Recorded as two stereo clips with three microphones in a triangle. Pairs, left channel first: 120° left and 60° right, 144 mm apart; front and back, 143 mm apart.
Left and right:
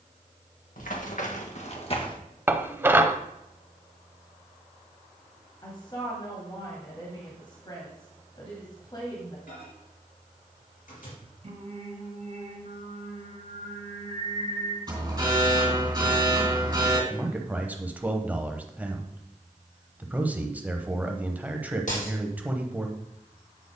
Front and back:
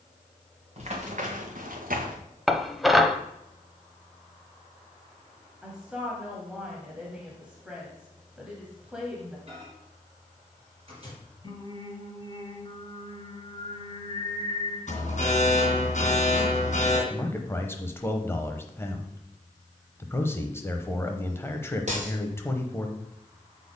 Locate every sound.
0.8 s running footsteps: 140° left, 2.5 m; by 2.2 s 175° left, 1.6 m
2.5 s dishes clattering: 90° right, 0.6 m
5.6 s a woman speaking: 100° left, 1.7 m
9.5 s a microwave: 135° left, 3.5 m
11.4 s singing: 45° right, 1.7 m
14.9 s an alarm: 5° right, 3 m
17.1 s a man speaking: 10° right, 0.9 m
21.9 s breaking glass: 145° left, 3 m